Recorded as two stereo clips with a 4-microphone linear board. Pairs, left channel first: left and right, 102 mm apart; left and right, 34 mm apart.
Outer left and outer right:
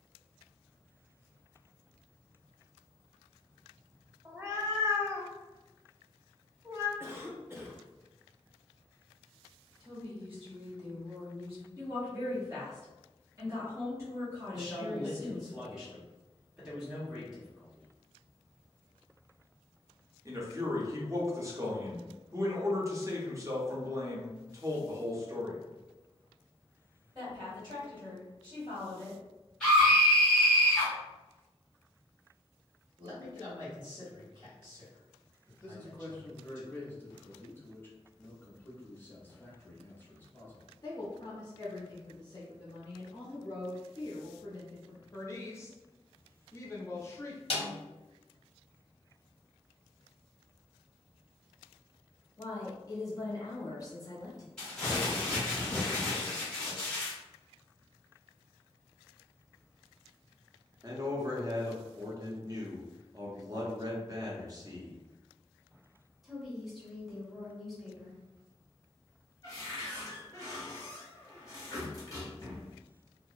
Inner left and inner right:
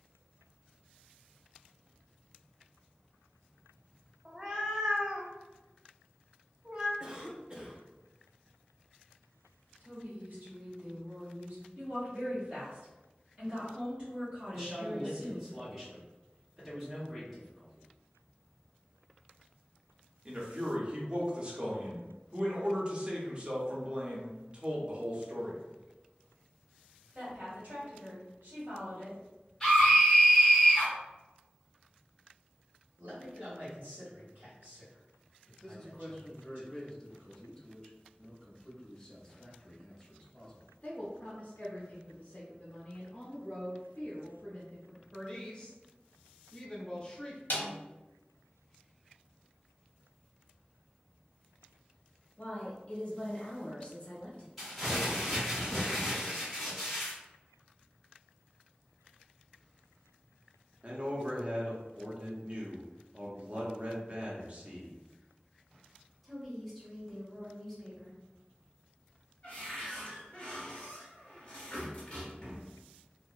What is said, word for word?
Toby used to read the Aurora News. We walked very fast and got home to her cottage very soon. The shuttle listened sluggishly, but there was no great difficulty. In a fury, he woke the scullion, who, in order to save himself from blame, told the whole story. That path attracted her. She followed it. Let me get on my considering cap, sir. If this is a question of very greatest difficulty to which no completely satisfactory answer is possible. They will promise everything for the sake of the money, and on the road, fear will prevent them from Bernice, even while shrieking. Why, it is but an hour since I left it. And overhead a portent new, a blood-red banner see. Toby used to read the Aurora newspaper.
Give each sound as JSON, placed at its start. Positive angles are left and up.
{"t": 4.2, "sound": "a cat meowing", "side_deg": -20, "distance_m": 0.5}
{"t": 7.0, "sound": "a cough", "side_deg": -25, "distance_m": 0.6}
{"t": 9.8, "sound": "a woman speaking", "side_deg": -50, "distance_m": 1.2}
{"t": 11.8, "sound": "a woman speaking", "side_deg": -30, "distance_m": 1.1}
{"t": 14.5, "sound": "a man speaking", "side_deg": -5, "distance_m": 1.3}
{"t": 20.2, "sound": "a man speaking", "side_deg": -30, "distance_m": 0.6}
{"t": 27.1, "sound": "a woman speaking", "side_deg": -40, "distance_m": 1.5}
{"t": 29.6, "sound": "a scream", "side_deg": 10, "distance_m": 1.1}
{"t": 33.0, "sound": "a man speaking", "side_deg": -50, "distance_m": 1.8}
{"t": 35.6, "sound": "a man speaking", "side_deg": 20, "distance_m": 0.6}
{"t": 40.8, "sound": "a woman speaking", "side_deg": 30, "distance_m": 0.6}
{"t": 45.1, "sound": "a woman speaking", "side_deg": 25, "distance_m": 0.6}
{"t": 47.5, "sound": "a snare drum", "side_deg": 55, "distance_m": 1.0}
{"t": 52.4, "sound": "a woman speaking", "side_deg": 30, "distance_m": 0.8}
{"t": 54.6, "sound": "crumpling", "side_deg": 5, "distance_m": 1.0}
{"t": 60.8, "sound": "a man speaking", "side_deg": -35, "distance_m": 0.6}
{"t": 66.2, "sound": "a woman speaking", "side_deg": 0, "distance_m": 0.9}
{"t": 69.4, "sound": "a cupboard door", "side_deg": 30, "distance_m": 0.9}